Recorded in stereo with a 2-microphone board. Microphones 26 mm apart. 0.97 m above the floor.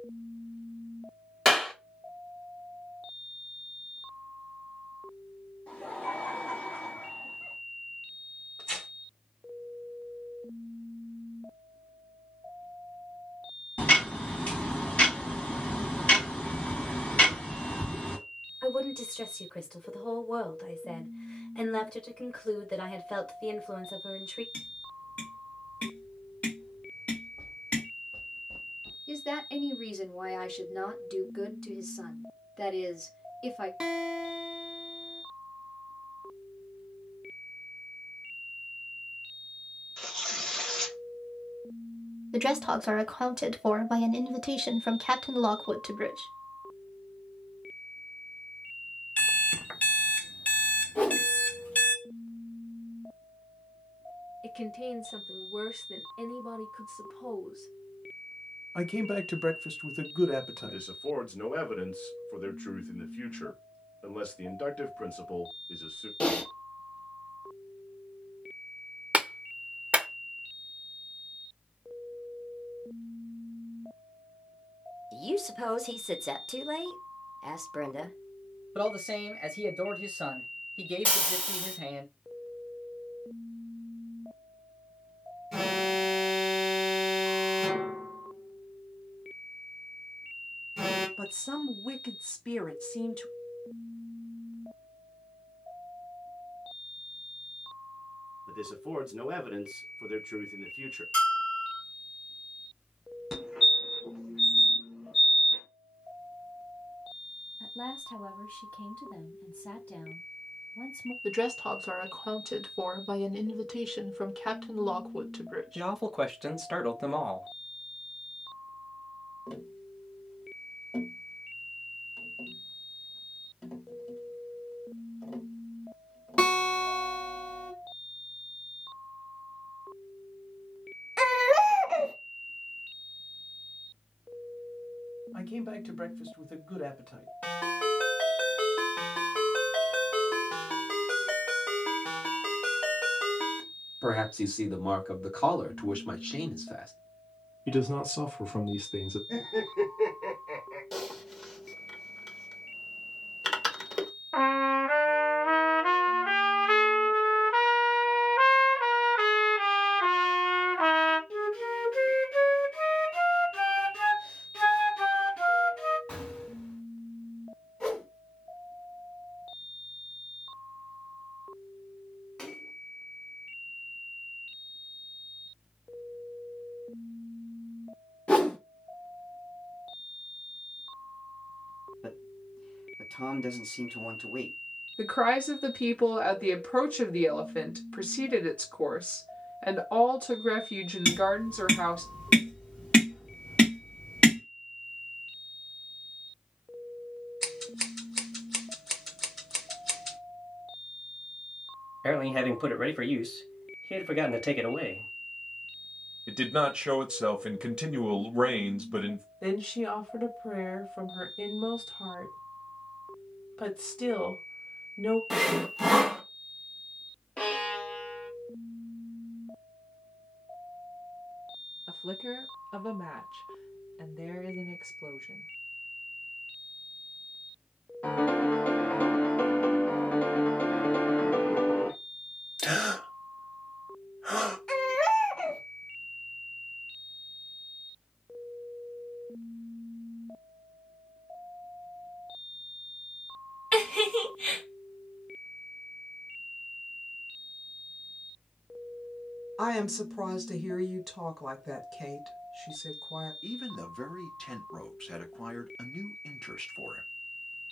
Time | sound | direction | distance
1.4 | a clap | 15° left (ahead or behind) | 1.1 m
5.7 | laughter | 70° left (ahead or behind) | 1.5 m
8.6 | tearing paper | 30° left (ahead or behind) | 1.3 m
13.8 | ticking | 70° left (ahead or behind) | 1.5 m
18.6 | a woman speaking | 35° left (ahead or behind) | 1.2 m
24.5 | tapping | 55° left (ahead or behind) | 1.2 m
27.4 | footsteps | 45° left (ahead or behind) | 1.3 m
29.1 | a woman speaking | 30° left (ahead or behind) | 0.9 m
33.8 | a guitar | 30° right (ahead or behind) | 0.6 m
40.0 | tearing paper | 20° left (ahead or behind) | 0.8 m
42.3 | a woman speaking | 20° right (ahead or behind) | 0.7 m
49.2 | an alarm clock | 60° left (ahead or behind) | 0.5 m
51.0 | a whoosh | 60° left (ahead or behind) | 1.2 m
54.4 | a woman speaking | 15° left (ahead or behind) | 0.8 m
58.8 | a man speaking | 15° left (ahead or behind) | 0.6 m
60.6 | a man speaking | 50° left (ahead or behind) | 1.0 m
66.2 | typing on a keyboard | 50° left (ahead or behind) | 0.6 m
69.1 | a clap | 60° right (ahead or behind) | 0.5 m
75.1 | a woman speaking | 5° right (ahead or behind) | 0.6 m
78.8 | a man speaking | 35° right (ahead or behind) | 0.6 m
81.0 | frying | 70° left (ahead or behind) | 1.4 m
85.5 | an alarm | 5° left (ahead or behind) | 0.8 m
91.2 | a woman speaking | 40° left (ahead or behind) | 0.6 m
98.5 | a man speaking | 30° right (ahead or behind) | 0.9 m
101.1 | a bell | 60° left (ahead or behind) | 0.9 m
103.3 | a fire alarm | 10° right (ahead or behind) | 1.2 m
107.6 | a woman speaking | 70° left (ahead or behind) | 1.5 m
111.2 | a woman speaking | centre (ahead or behind) | 1.1 m
115.8 | a man speaking | 5° right (ahead or behind) | 0.7 m
119.5 | tapping | 25° left (ahead or behind) | 1.1 m
126.4 | a guitar | 40° left (ahead or behind) | 1.0 m
131.2 | a baby crying | 15° right (ahead or behind) | 0.7 m
135.3 | a man speaking | 40° left (ahead or behind) | 1.2 m
137.4 | a ringtone | 80° left | 1.3 m
144.0 | a man speaking | 50° left (ahead or behind) | 1.3 m
147.7 | a man speaking | 70° left (ahead or behind) | 1.5 m
149.3 | laughter | 25° left (ahead or behind) | 1.2 m
150.9 | typing on a keyboard | 10° left (ahead or behind) | 0.8 m
154.3 | a trumpet | 20° left (ahead or behind) | 0.7 m
161.3 | a flute | 40° left (ahead or behind) | 0.7 m
166.1 | an explosion | 55° left (ahead or behind) | 1.3 m
167.8 | a whoosh | 25° left (ahead or behind) | 1.2 m
172.4 | a splash | 25° left (ahead or behind) | 1.2 m
178.3 | a whoosh | 50° left (ahead or behind) | 0.8 m
182.0 | a man speaking | 30° left (ahead or behind) | 0.8 m
185.0 | a woman speaking | 60° left (ahead or behind) | 1.0 m
191.1 | tapping | 40° left (ahead or behind) | 1.2 m
197.4 | scissors | 5° left (ahead or behind) | 0.8 m
202.0 | a man speaking | 20° left (ahead or behind) | 0.9 m
206.3 | a man speaking | 25° right (ahead or behind) | 0.6 m
209.4 | a woman speaking | 35° left (ahead or behind) | 1.2 m
215.3 | sawing | 5° right (ahead or behind) | 0.5 m
217.4 | a violin | 50° left (ahead or behind) | 1.3 m
221.9 | a woman speaking | 5° left (ahead or behind) | 0.7 m
228.0 | a piano | 75° left (ahead or behind) | 0.7 m
232.6 | a gasp | 20° left (ahead or behind) | 1.1 m
234.7 | a baby crying | 30° left (ahead or behind) | 0.8 m
243.7 | a giggle | 55° left (ahead or behind) | 1.6 m
249.6 | a woman speaking | 5° left (ahead or behind) | 1.2 m
253.4 | a man speaking | 25° left (ahead or behind) | 0.7 m